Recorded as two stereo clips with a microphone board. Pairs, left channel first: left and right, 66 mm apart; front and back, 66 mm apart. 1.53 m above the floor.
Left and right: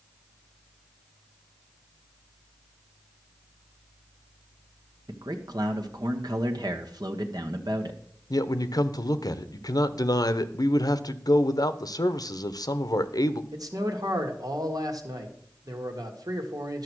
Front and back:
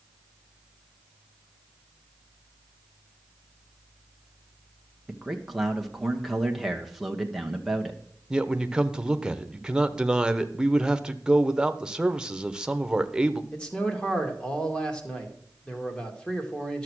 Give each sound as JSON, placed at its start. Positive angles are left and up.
{"t": 5.1, "sound": "a man speaking", "azimuth_deg": -90, "distance_m": 1.2}
{"t": 8.3, "sound": "a man speaking", "azimuth_deg": 100, "distance_m": 0.8}
{"t": 13.5, "sound": "a man speaking", "azimuth_deg": -75, "distance_m": 2.0}